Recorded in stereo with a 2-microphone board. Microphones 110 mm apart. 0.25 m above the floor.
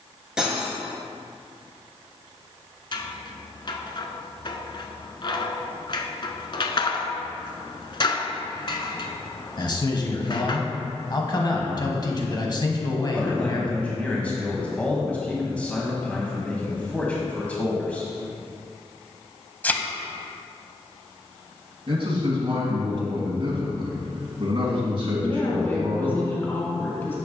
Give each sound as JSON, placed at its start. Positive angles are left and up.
{"t": 0.4, "sound": "cutlery clinking", "side_deg": -5, "distance_m": 2.0}
{"t": 2.9, "sound": "scissors", "side_deg": 45, "distance_m": 0.8}
{"t": 9.6, "sound": "a man speaking", "side_deg": 40, "distance_m": 1.3}
{"t": 13.1, "sound": "a man speaking", "side_deg": 15, "distance_m": 1.5}
{"t": 19.6, "sound": "a thud", "side_deg": 15, "distance_m": 0.7}
{"t": 21.9, "sound": "a man speaking", "side_deg": -50, "distance_m": 2.0}
{"t": 25.2, "sound": "a woman speaking", "side_deg": 20, "distance_m": 2.5}